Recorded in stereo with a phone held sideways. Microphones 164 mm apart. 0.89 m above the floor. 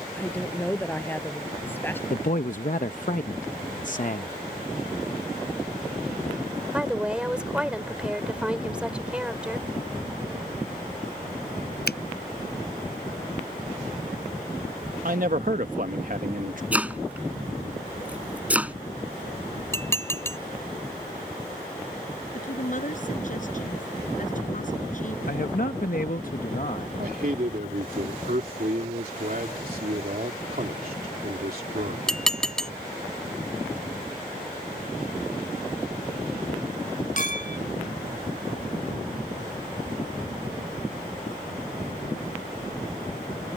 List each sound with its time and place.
0.1 s a woman speaking: 10° left (ahead or behind); by 2.0 s 15° left (ahead or behind)
2.1 s a man speaking: 55° left (ahead or behind)
6.7 s a woman speaking: 5° right (ahead or behind)
11.9 s a finger snap: 85° left
15.1 s a man speaking: 55° right (ahead or behind)
16.7 s chopping: 10° right (ahead or behind)
19.7 s dishes clattering: 15° left (ahead or behind)
22.4 s a woman speaking: 50° left (ahead or behind)
25.3 s a man speaking: 55° left (ahead or behind)
27.0 s a man speaking: 65° right (ahead or behind)
32.1 s dishes clattering: 5° left (ahead or behind)
37.2 s a clink: 55° left (ahead or behind)